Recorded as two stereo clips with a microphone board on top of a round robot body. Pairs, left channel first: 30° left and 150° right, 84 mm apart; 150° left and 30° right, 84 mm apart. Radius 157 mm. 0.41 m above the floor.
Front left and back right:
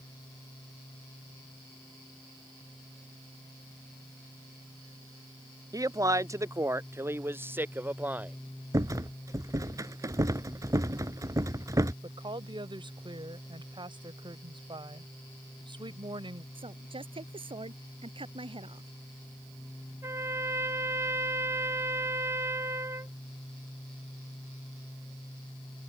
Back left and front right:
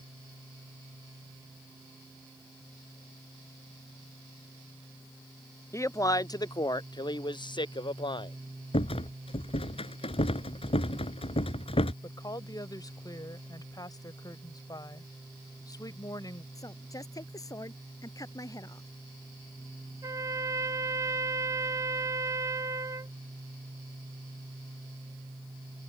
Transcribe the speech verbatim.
He applied to the court till he was sick of applying. But called the others clear and passed their curtains by. Sweet morning. So just take the sword and cut my head off.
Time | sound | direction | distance
5.7 | a man speaking | 170° right | ?
8.7 | a rattle | 155° left | ?
12.0 | a woman speaking | 170° right | ?
16.6 | a woman speaking | 160° right | ?
20.0 | a trumpet | 85° right | ?